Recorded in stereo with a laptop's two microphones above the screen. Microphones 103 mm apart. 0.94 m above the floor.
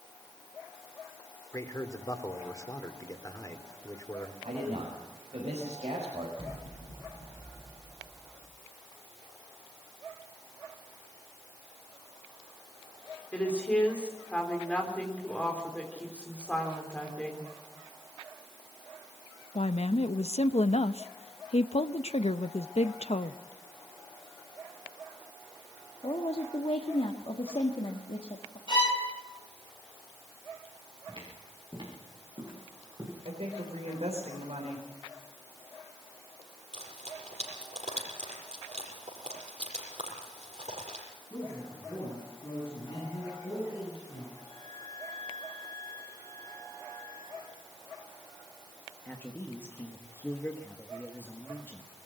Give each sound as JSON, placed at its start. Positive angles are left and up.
{"t": 1.5, "sound": "a man speaking", "side_deg": 30, "distance_m": 2.5}
{"t": 4.4, "sound": "a man speaking", "side_deg": -75, "distance_m": 5.5}
{"t": 6.4, "sound": "an explosion", "side_deg": -55, "distance_m": 4.0}
{"t": 13.3, "sound": "a woman speaking", "side_deg": 15, "distance_m": 3.5}
{"t": 19.6, "sound": "a woman speaking", "side_deg": 70, "distance_m": 0.6}
{"t": 26.0, "sound": "a woman speaking", "side_deg": 55, "distance_m": 1.5}
{"t": 28.7, "sound": "a violin", "side_deg": 45, "distance_m": 3.0}
{"t": 31.1, "sound": "footsteps", "side_deg": -50, "distance_m": 7.5}
{"t": 33.2, "sound": "a woman speaking", "side_deg": -80, "distance_m": 4.0}
{"t": 36.7, "sound": "frying", "side_deg": -85, "distance_m": 7.5}
{"t": 41.3, "sound": "a man speaking", "side_deg": 45, "distance_m": 9.0}
{"t": 44.4, "sound": "a flute", "side_deg": 40, "distance_m": 7.0}
{"t": 49.0, "sound": "a man speaking", "side_deg": 20, "distance_m": 1.4}